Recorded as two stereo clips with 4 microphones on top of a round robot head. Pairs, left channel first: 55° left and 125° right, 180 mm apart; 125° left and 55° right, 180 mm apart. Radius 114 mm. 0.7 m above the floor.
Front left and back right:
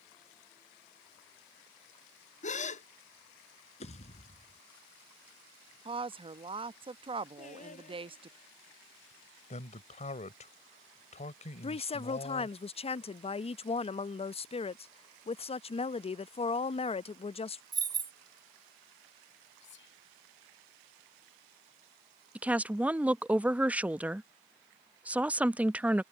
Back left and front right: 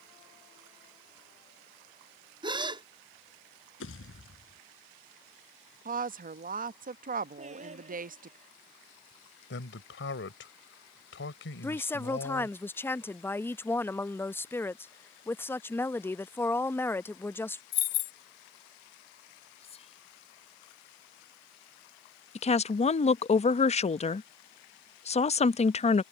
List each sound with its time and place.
2.4 s a gasp: 10° left
3.8 s a pop: 110° left
5.8 s a woman speaking: 75° right
7.4 s singing: straight ahead
9.5 s a man speaking: 105° left
11.6 s a woman speaking: 60° left
17.7 s keys jangling: 165° left
19.6 s whispering: 70° left
22.4 s a woman speaking: 155° left